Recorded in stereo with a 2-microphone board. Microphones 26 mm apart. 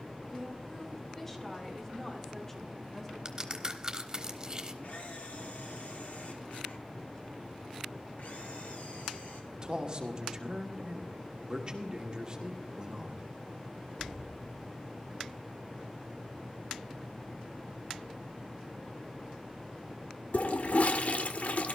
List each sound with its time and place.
0.3 s a woman speaking: 15° left (ahead or behind), 3.5 m; by 3.1 s 20° left (ahead or behind), 1.9 m
3.2 s a crack: 25° right (ahead or behind), 1.2 m
4.8 s a camera shutter: 65° left (ahead or behind), 2 m
9.5 s a man speaking: 30° right (ahead or behind), 1.5 m
14.0 s a thud: 30° left (ahead or behind), 6.5 m
20.3 s a toilet flushing: 60° left (ahead or behind), 0.7 m